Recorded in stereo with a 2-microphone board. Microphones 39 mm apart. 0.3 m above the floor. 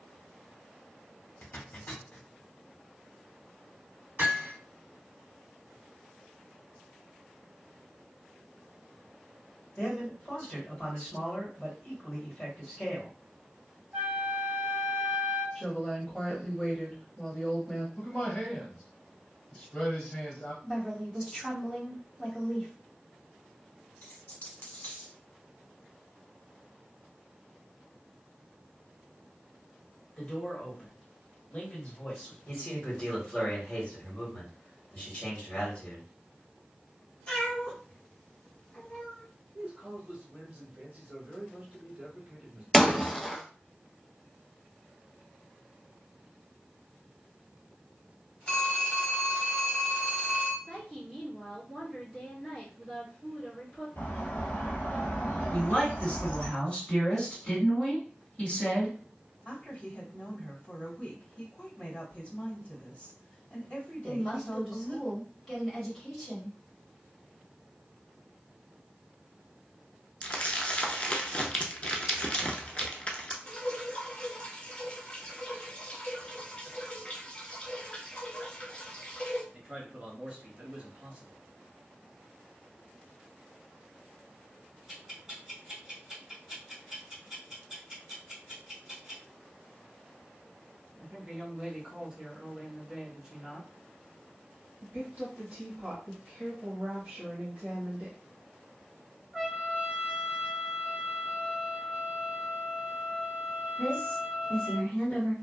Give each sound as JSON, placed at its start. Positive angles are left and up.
{"t": 1.4, "sound": "a zipper", "side_deg": 55, "distance_m": 0.9}
{"t": 4.2, "sound": "hammering", "side_deg": -45, "distance_m": 0.9}
{"t": 9.8, "sound": "a man speaking", "side_deg": 35, "distance_m": 1.3}
{"t": 13.9, "sound": "a flute", "side_deg": -35, "distance_m": 1.5}
{"t": 15.6, "sound": "a woman speaking", "side_deg": 15, "distance_m": 1.2}
{"t": 18.0, "sound": "a man speaking", "side_deg": 40, "distance_m": 1.3}
{"t": 20.6, "sound": "a woman speaking", "side_deg": 5, "distance_m": 1.7}
{"t": 24.0, "sound": "a dropped coin", "side_deg": 55, "distance_m": 1.2}
{"t": 30.2, "sound": "a man speaking", "side_deg": 30, "distance_m": 1.4}
{"t": 32.5, "sound": "a man speaking", "side_deg": 30, "distance_m": 1.2}
{"t": 37.3, "sound": "a cat meowing", "side_deg": 20, "distance_m": 1.2}
{"t": 39.5, "sound": "a man speaking", "side_deg": -35, "distance_m": 1.0}
{"t": 42.7, "sound": "breaking glass", "side_deg": 10, "distance_m": 0.7}
{"t": 48.5, "sound": "a phone ringing", "side_deg": 15, "distance_m": 1.5}
{"t": 50.7, "sound": "a woman speaking", "side_deg": 10, "distance_m": 1.4}
{"t": 54.0, "sound": "a bird", "side_deg": 55, "distance_m": 1.1}
{"t": 55.5, "sound": "a woman speaking", "side_deg": 35, "distance_m": 1.7}
{"t": 59.5, "sound": "a woman speaking", "side_deg": 25, "distance_m": 1.7}
{"t": 64.0, "sound": "a woman speaking", "side_deg": 0, "distance_m": 1.5}
{"t": 70.2, "sound": "crumpling", "side_deg": 40, "distance_m": 0.5}
{"t": 73.5, "sound": "dripping", "side_deg": 30, "distance_m": 0.8}
{"t": 79.5, "sound": "a man speaking", "side_deg": -30, "distance_m": 1.5}
{"t": 84.9, "sound": "ticking", "side_deg": -20, "distance_m": 1.9}
{"t": 91.0, "sound": "a woman speaking", "side_deg": -25, "distance_m": 1.1}
{"t": 94.8, "sound": "a woman speaking", "side_deg": -30, "distance_m": 1.2}
{"t": 99.3, "sound": "a trumpet", "side_deg": -5, "distance_m": 1.1}
{"t": 103.8, "sound": "a woman speaking", "side_deg": 30, "distance_m": 1.8}